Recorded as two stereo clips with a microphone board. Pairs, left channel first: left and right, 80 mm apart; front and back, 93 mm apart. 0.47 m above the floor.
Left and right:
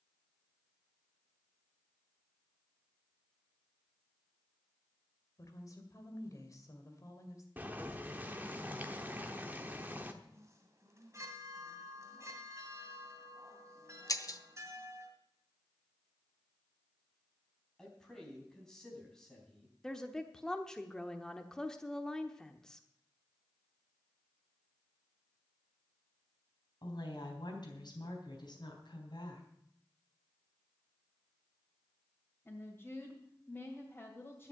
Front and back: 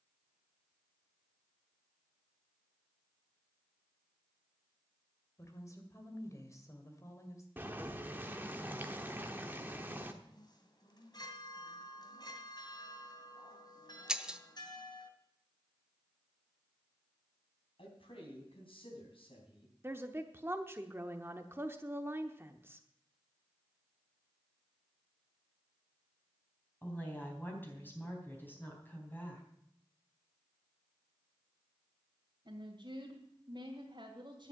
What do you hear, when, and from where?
5.4 s a woman speaking: 50° left, 2 m
7.6 s boiling: 130° right, 1.1 m
10.2 s a chime: 40° right, 1.8 m
14.1 s breaking glass: 100° left, 0.6 m
17.8 s a man speaking: 5° left, 4 m
19.8 s a woman speaking: 160° left, 0.9 m
26.8 s a woman speaking: 70° left, 3.5 m
32.5 s a woman speaking: 155° left, 2 m